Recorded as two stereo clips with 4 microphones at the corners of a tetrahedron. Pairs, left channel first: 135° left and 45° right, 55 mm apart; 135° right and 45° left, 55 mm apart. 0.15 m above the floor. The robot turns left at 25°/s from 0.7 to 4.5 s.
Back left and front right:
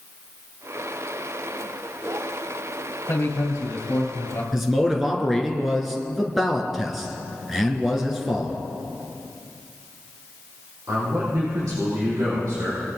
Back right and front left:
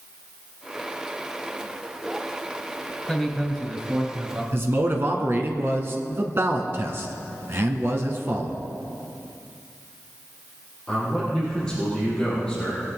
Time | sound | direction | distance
3.1 | a man speaking | 150° left | 2.5 m
4.5 | a man speaking | 45° left | 1.6 m
10.9 | a man speaking | 60° right | 4.5 m